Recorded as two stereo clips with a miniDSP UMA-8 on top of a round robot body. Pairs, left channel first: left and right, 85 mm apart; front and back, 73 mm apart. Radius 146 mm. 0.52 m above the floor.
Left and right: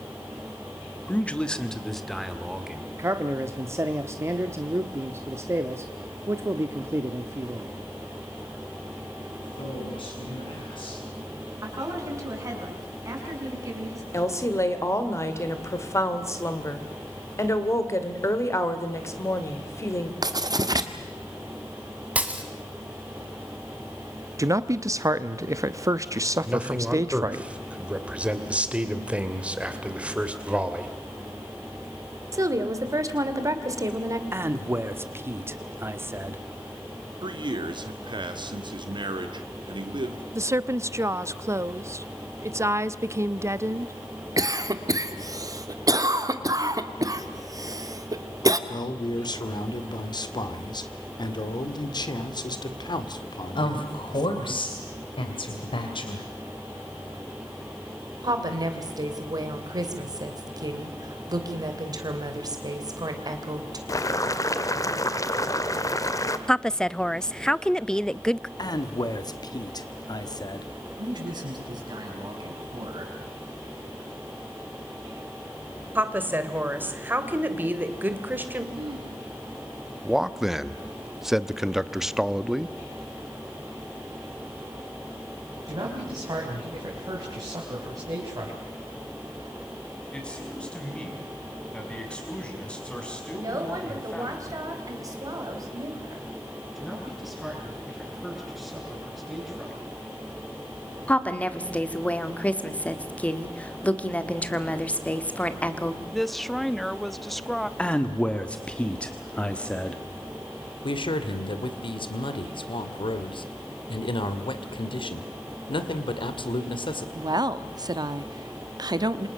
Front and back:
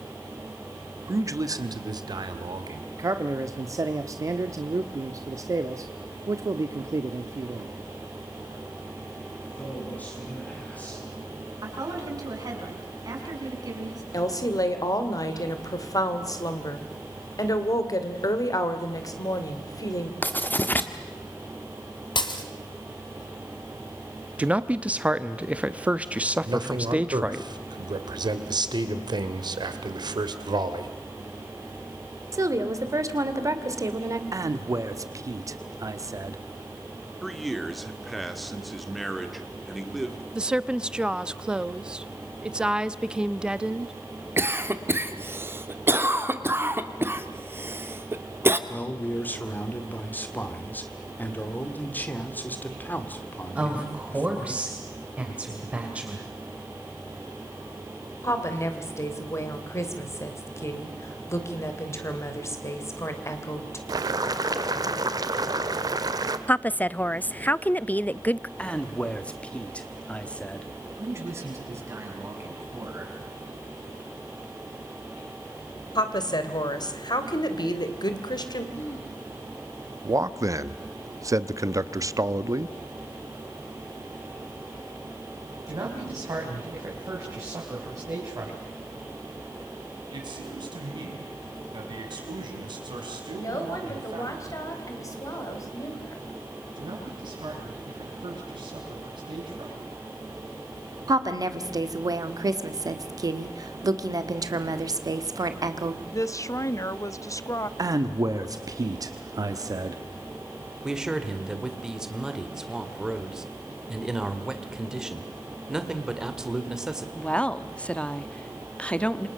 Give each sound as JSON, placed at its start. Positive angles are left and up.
{"t": 1.1, "sound": "a man speaking", "azimuth_deg": 155, "distance_m": 1.3}
{"t": 2.9, "sound": "a man speaking", "azimuth_deg": -145, "distance_m": 1.4}
{"t": 9.4, "sound": "a man speaking", "azimuth_deg": 70, "distance_m": 8.5}
{"t": 11.6, "sound": "a woman speaking", "azimuth_deg": -145, "distance_m": 6.5}
{"t": 14.1, "sound": "a woman speaking", "azimuth_deg": 35, "distance_m": 2.5}
{"t": 20.2, "sound": "writing", "azimuth_deg": -60, "distance_m": 1.8}
{"t": 22.1, "sound": "breaking glass", "azimuth_deg": -15, "distance_m": 1.8}
{"t": 24.4, "sound": "a man speaking", "azimuth_deg": -115, "distance_m": 1.1}
{"t": 26.4, "sound": "a man speaking", "azimuth_deg": -165, "distance_m": 2.5}
{"t": 32.3, "sound": "a woman speaking", "azimuth_deg": -140, "distance_m": 3.0}
{"t": 34.3, "sound": "a man speaking", "azimuth_deg": -145, "distance_m": 2.0}
{"t": 37.2, "sound": "a man speaking", "azimuth_deg": -90, "distance_m": 1.9}
{"t": 40.4, "sound": "a woman speaking", "azimuth_deg": -110, "distance_m": 1.0}
{"t": 44.4, "sound": "a cough", "azimuth_deg": -125, "distance_m": 2.0}
{"t": 48.7, "sound": "a man speaking", "azimuth_deg": 65, "distance_m": 2.0}
{"t": 53.5, "sound": "a woman speaking", "azimuth_deg": 105, "distance_m": 2.5}
{"t": 58.2, "sound": "a woman speaking", "azimuth_deg": -50, "distance_m": 3.5}
{"t": 63.9, "sound": "boiling", "azimuth_deg": 145, "distance_m": 1.0}
{"t": 66.5, "sound": "a woman speaking", "azimuth_deg": 20, "distance_m": 0.6}
{"t": 68.6, "sound": "a man speaking", "azimuth_deg": 70, "distance_m": 1.9}
{"t": 71.0, "sound": "a man speaking", "azimuth_deg": -125, "distance_m": 7.0}
{"t": 76.0, "sound": "a woman speaking", "azimuth_deg": -20, "distance_m": 2.5}
{"t": 78.7, "sound": "throat clearing", "azimuth_deg": -55, "distance_m": 7.0}
{"t": 80.0, "sound": "a man speaking", "azimuth_deg": -175, "distance_m": 1.1}
{"t": 85.7, "sound": "a man speaking", "azimuth_deg": -135, "distance_m": 5.0}
{"t": 90.1, "sound": "a man speaking", "azimuth_deg": 170, "distance_m": 6.0}
{"t": 93.3, "sound": "a woman speaking", "azimuth_deg": -40, "distance_m": 4.5}
{"t": 96.8, "sound": "a man speaking", "azimuth_deg": 180, "distance_m": 7.5}
{"t": 101.1, "sound": "a woman speaking", "azimuth_deg": 160, "distance_m": 2.0}
{"t": 106.1, "sound": "a woman speaking", "azimuth_deg": 5, "distance_m": 1.1}
{"t": 107.8, "sound": "a man speaking", "azimuth_deg": 165, "distance_m": 1.7}
{"t": 110.8, "sound": "a man speaking", "azimuth_deg": 100, "distance_m": 2.0}
{"t": 117.2, "sound": "a woman speaking", "azimuth_deg": -70, "distance_m": 1.2}